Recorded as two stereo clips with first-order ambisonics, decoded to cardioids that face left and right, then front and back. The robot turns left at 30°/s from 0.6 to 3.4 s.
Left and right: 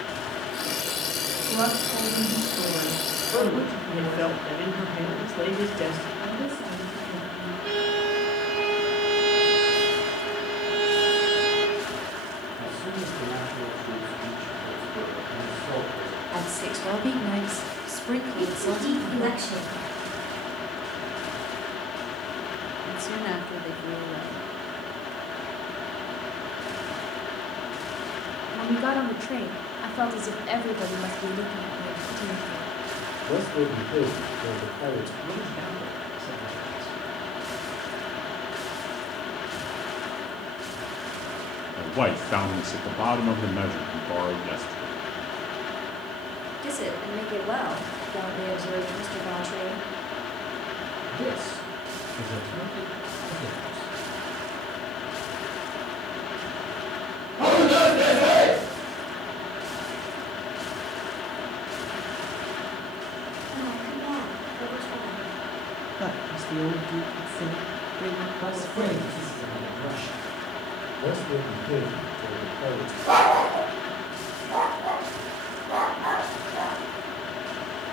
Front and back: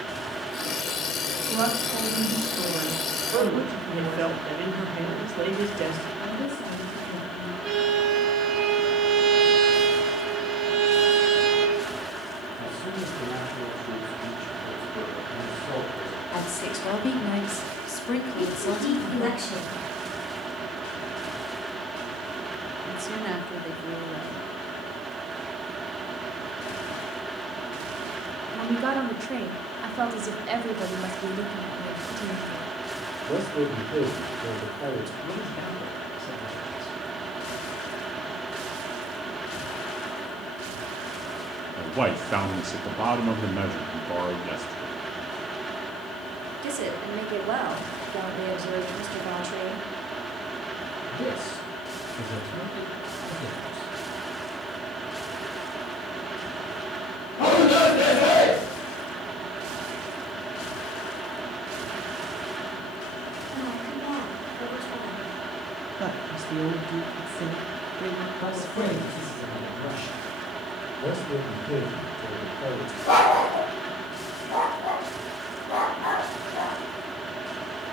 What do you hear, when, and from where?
1.5 s a woman speaking: 135° right, 1.7 m; by 4.3 s 165° left, 1.7 m
3.3 s a man speaking: 155° left, 1.5 m; by 6.1 s 150° left, 1.5 m
6.2 s a woman speaking: 5° right, 1.4 m
7.6 s a violin: 120° right, 1.9 m
12.6 s a man speaking: 80° right, 3.5 m
16.3 s a woman speaking: 5° right, 1.0 m
18.4 s a woman speaking: 80° right, 3 m
22.9 s a woman speaking: 110° left, 0.8 m
28.5 s a woman speaking: 130° left, 0.8 m
33.3 s a man speaking: 110° left, 1.6 m
35.2 s a man speaking: straight ahead, 1.0 m
41.8 s a man speaking: 120° left, 0.6 m
46.6 s a woman speaking: straight behind, 1.2 m
51.1 s a man speaking: straight ahead, 4 m
57.4 s a shout: 25° right, 4.5 m
63.5 s a woman speaking: 40° right, 3.5 m
66.0 s a woman speaking: straight behind, 0.6 m
68.4 s a man speaking: 30° right, 3 m
71.0 s a man speaking: 80° left, 1.5 m
73.0 s a dog barking: 35° right, 5 m